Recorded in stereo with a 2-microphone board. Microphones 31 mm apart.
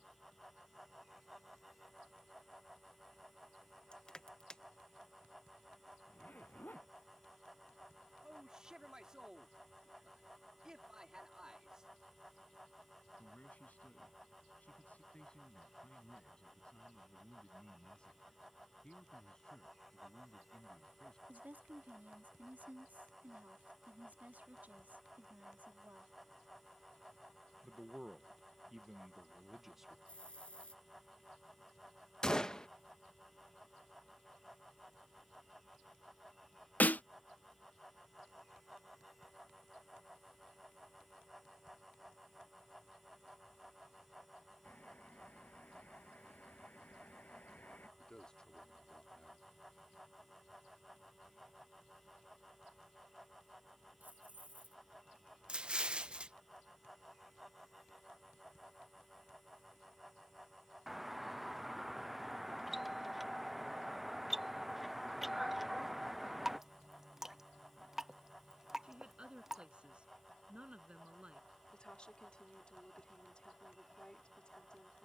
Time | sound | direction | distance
3.9 | crushing | 30° left (ahead or behind) | ?
6.1 | a zipper | 70° left (ahead or behind) | ?
8.2 | a man speaking | 20° right (ahead or behind) | ?
13.2 | a man speaking | 50° left (ahead or behind) | ?
15.1 | a man speaking | 30° left (ahead or behind) | ?
21.3 | a woman speaking | 60° right (ahead or behind) | ?
27.6 | a man speaking | 5° right (ahead or behind) | ?
30.1 | a hiss | 40° left (ahead or behind) | ?
32.2 | a gunshot | 25° left (ahead or behind) | ?
36.8 | a snare drum | 60° left (ahead or behind) | ?
44.6 | a bird | 60° left (ahead or behind) | ?
48.0 | a man speaking | 25° left (ahead or behind) | ?
54.0 | keys jangling | 65° right (ahead or behind) | ?
55.5 | an explosion | 30° right (ahead or behind) | ?
60.9 | a doorbell | 5° right (ahead or behind) | ?
66.5 | dripping | 10° right (ahead or behind) | ?
68.8 | a woman speaking | 30° right (ahead or behind) | ?
71.7 | a woman speaking | 30° left (ahead or behind) | ?